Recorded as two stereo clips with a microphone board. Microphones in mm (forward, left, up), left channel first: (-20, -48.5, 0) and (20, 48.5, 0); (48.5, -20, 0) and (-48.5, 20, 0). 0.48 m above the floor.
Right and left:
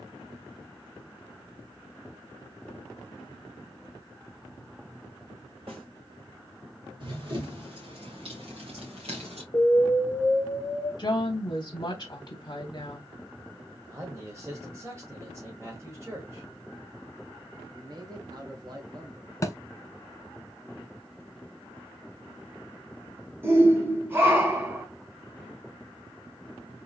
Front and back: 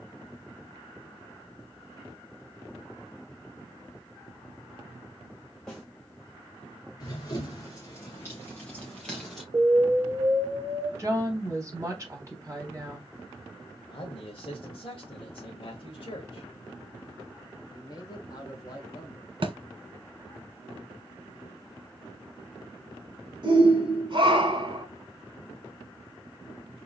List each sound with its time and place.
5.7 s a snare drum: 60° left, 3 m
7.0 s running footsteps: 30° left, 2.5 m; by 9.4 s 65° left, 2 m
9.5 s an explosion: 165° right, 0.9 m
11.0 s a woman speaking: 145° right, 1.1 m
13.9 s a man speaking: 5° left, 1.7 m
17.7 s a man speaking: 25° left, 1.7 m
19.4 s a thud: 170° right, 0.8 m
23.4 s a shout: 130° left, 1.3 m